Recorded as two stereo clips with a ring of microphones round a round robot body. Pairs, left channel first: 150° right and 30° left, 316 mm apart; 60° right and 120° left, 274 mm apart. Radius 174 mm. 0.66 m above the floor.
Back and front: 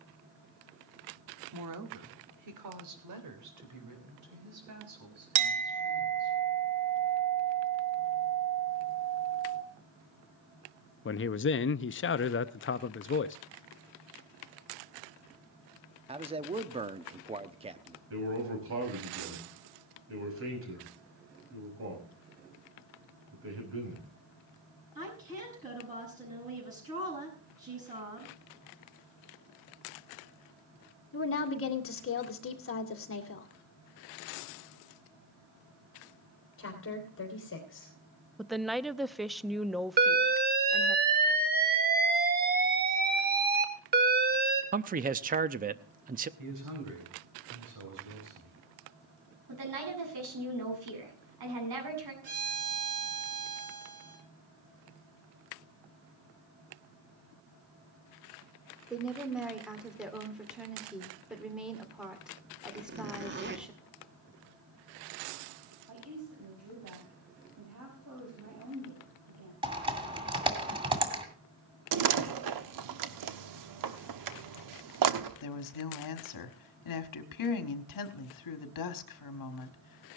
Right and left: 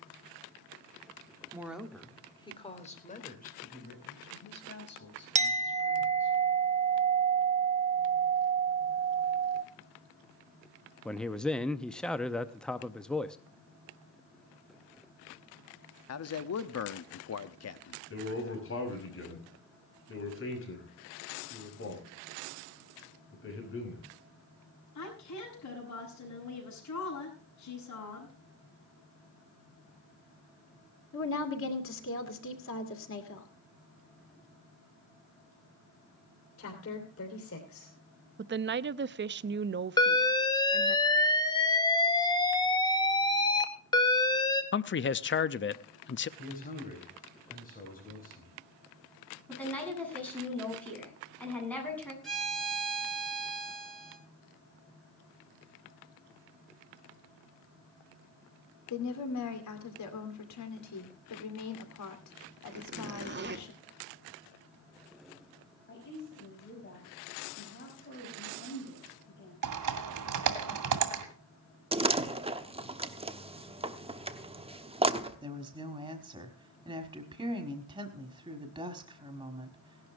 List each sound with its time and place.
1.5 s a woman speaking: 40° left, 2 m; by 6.3 s 15° right, 7.5 m
5.3 s a clink: 55° left, 1.7 m
11.1 s a man speaking: 145° right, 0.6 m
16.1 s a man speaking: 40° right, 1.0 m
18.1 s a man speaking: 20° right, 6 m
24.9 s a woman speaking: 35° right, 6.5 m
31.1 s a woman speaking: 100° right, 2 m
36.6 s a woman speaking: 100° right, 3 m
38.4 s a woman speaking: 120° left, 0.5 m
40.0 s an alarm: straight ahead, 2.0 m
44.7 s a man speaking: 25° right, 0.7 m
46.4 s a man speaking: straight ahead, 4 m
49.5 s a woman speaking: 25° left, 8.5 m
52.2 s a violin: 30° left, 9.5 m
58.9 s a woman speaking: 55° right, 2.5 m
62.7 s a zipper: 80° left, 1.7 m
65.9 s a woman speaking: 10° right, 5.5 m
69.6 s typing on a keyboard: 105° left, 2 m
71.9 s a door slam: 50° left, 1.1 m
75.4 s a woman speaking: 165° right, 1.3 m